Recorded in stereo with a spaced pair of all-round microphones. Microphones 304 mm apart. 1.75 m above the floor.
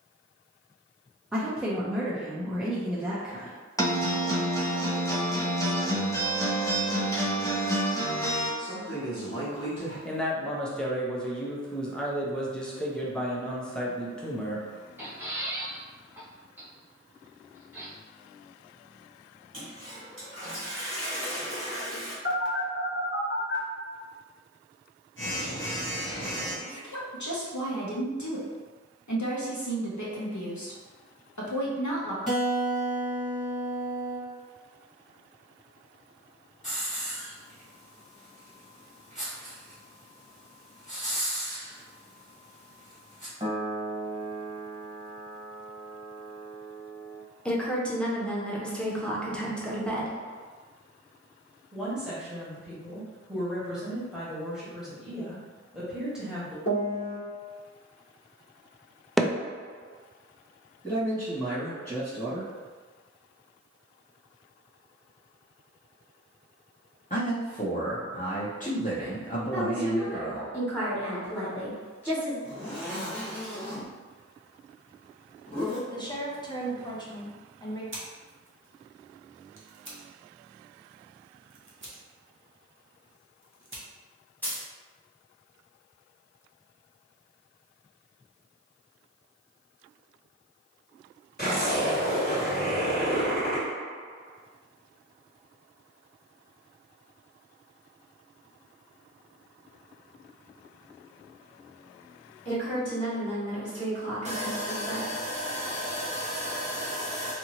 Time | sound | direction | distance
1.3 | a woman speaking | centre (ahead or behind) | 0.5 m
3.8 | a guitar | 10° left (ahead or behind) | 0.8 m
8.6 | a man speaking | 45° left (ahead or behind) | 0.9 m
10.1 | a man speaking | 5° left (ahead or behind) | 0.6 m
15.0 | a squeak | 5° right (ahead or behind) | 0.8 m
19.5 | a toilet flushing | 45° right (ahead or behind) | 1.5 m
22.2 | a phone buzzing | 40° left (ahead or behind) | 0.8 m
26.6 | a woman speaking | 80° left | 0.8 m
32.3 | a guitar | centre (ahead or behind) | 2.0 m
36.6 | a hiss | 25° left (ahead or behind) | 1.5 m
43.4 | a piano | 15° right (ahead or behind) | 0.8 m
47.5 | a woman speaking | 5° left (ahead or behind) | 0.7 m
51.7 | a woman speaking | centre (ahead or behind) | 1.4 m
56.7 | a piano | 45° left (ahead or behind) | 1.7 m
59.2 | hammering | centre (ahead or behind) | 0.5 m
60.8 | a man speaking | 10° left (ahead or behind) | 1.7 m
67.1 | a man speaking | 30° left (ahead or behind) | 0.7 m
69.5 | a woman speaking | 5° left (ahead or behind) | 1.7 m
72.4 | a zipper | 20° left (ahead or behind) | 1.3 m
75.9 | a woman speaking | 15° left (ahead or behind) | 0.7 m
77.9 | scissors | 45° right (ahead or behind) | 0.7 m
84.4 | a dropped coin | 5° left (ahead or behind) | 1.2 m
91.4 | a zipper | 30° left (ahead or behind) | 1.9 m
102.5 | a woman speaking | 25° left (ahead or behind) | 1.2 m
104.2 | sawing | 25° right (ahead or behind) | 0.8 m